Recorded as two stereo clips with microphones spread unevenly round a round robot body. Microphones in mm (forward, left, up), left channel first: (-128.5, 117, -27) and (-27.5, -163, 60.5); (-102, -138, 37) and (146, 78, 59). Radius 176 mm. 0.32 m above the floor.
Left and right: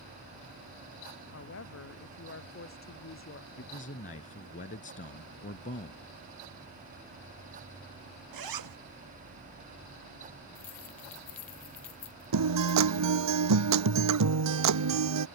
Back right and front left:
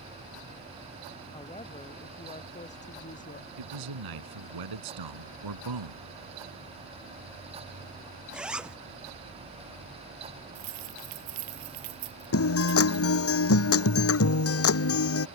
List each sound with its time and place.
1.3 s a woman speaking: 145° left; by 3.5 s 155° left
3.6 s a man speaking: 50° left
8.3 s a zipper: 45° right
10.6 s keys jangling: 45° left
12.3 s a guitar: 95° right